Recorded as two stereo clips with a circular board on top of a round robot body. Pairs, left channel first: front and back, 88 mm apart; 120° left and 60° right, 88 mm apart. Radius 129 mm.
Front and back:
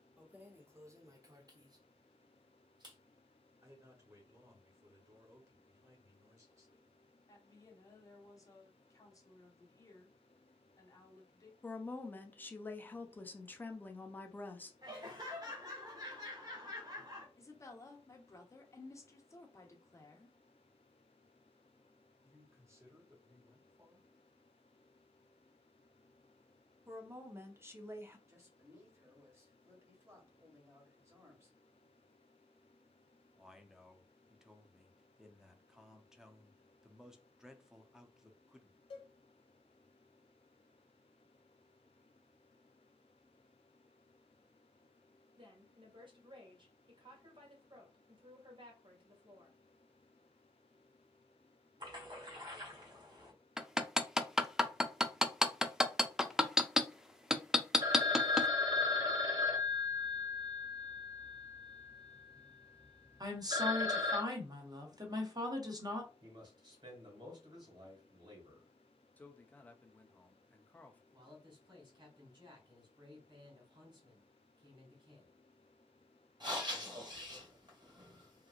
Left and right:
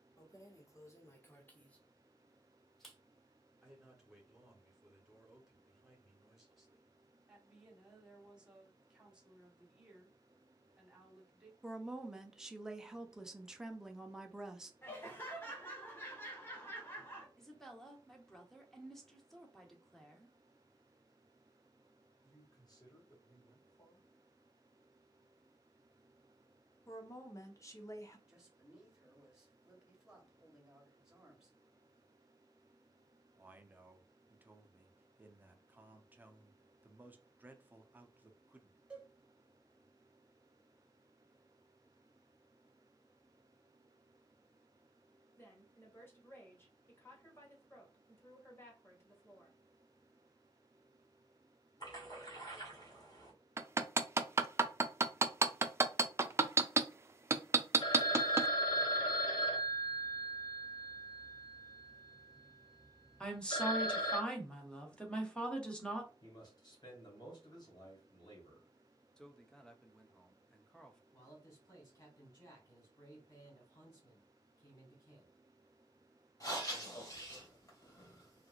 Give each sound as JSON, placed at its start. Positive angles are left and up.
{"t": 0.2, "sound": "keys jangling", "azimuth_deg": 110, "distance_m": 1.0}
{"t": 3.6, "sound": "a man speaking", "azimuth_deg": -145, "distance_m": 1.7}
{"t": 7.3, "sound": "a woman speaking", "azimuth_deg": 15, "distance_m": 1.5}
{"t": 11.6, "sound": "a woman speaking", "azimuth_deg": 15, "distance_m": 0.8}
{"t": 14.8, "sound": "laughter", "azimuth_deg": 175, "distance_m": 1.1}
{"t": 17.4, "sound": "a woman speaking", "azimuth_deg": 35, "distance_m": 1.1}
{"t": 22.2, "sound": "a man speaking", "azimuth_deg": 135, "distance_m": 1.7}
{"t": 26.9, "sound": "a woman speaking", "azimuth_deg": 140, "distance_m": 1.0}
{"t": 28.3, "sound": "a man speaking", "azimuth_deg": -140, "distance_m": 1.7}
{"t": 33.4, "sound": "a man speaking", "azimuth_deg": -100, "distance_m": 0.8}
{"t": 38.9, "sound": "a cowbell", "azimuth_deg": 20, "distance_m": 0.9}
{"t": 45.4, "sound": "a woman speaking", "azimuth_deg": 180, "distance_m": 1.6}
{"t": 51.8, "sound": "a splash", "azimuth_deg": 155, "distance_m": 2.0}
{"t": 53.6, "sound": "hammering", "azimuth_deg": -100, "distance_m": 0.5}
{"t": 57.8, "sound": "a phone ringing", "azimuth_deg": 135, "distance_m": 1.4}
{"t": 63.2, "sound": "a woman speaking", "azimuth_deg": -165, "distance_m": 1.2}
{"t": 66.2, "sound": "a man speaking", "azimuth_deg": 155, "distance_m": 2.0}
{"t": 69.2, "sound": "a man speaking", "azimuth_deg": 50, "distance_m": 0.8}
{"t": 71.1, "sound": "a man speaking", "azimuth_deg": 160, "distance_m": 2.5}
{"t": 76.4, "sound": "breathing", "azimuth_deg": 165, "distance_m": 2.0}